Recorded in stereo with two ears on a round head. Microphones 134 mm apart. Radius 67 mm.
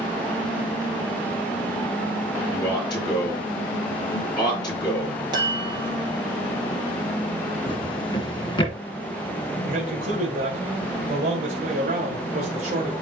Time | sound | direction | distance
2.5 | a man speaking | 25° left (ahead or behind) | 5.5 m
5.3 | a chime | 30° right (ahead or behind) | 2.5 m
7.7 | a drawer | 30° left (ahead or behind) | 2.5 m
9.6 | a man speaking | 55° right (ahead or behind) | 2.5 m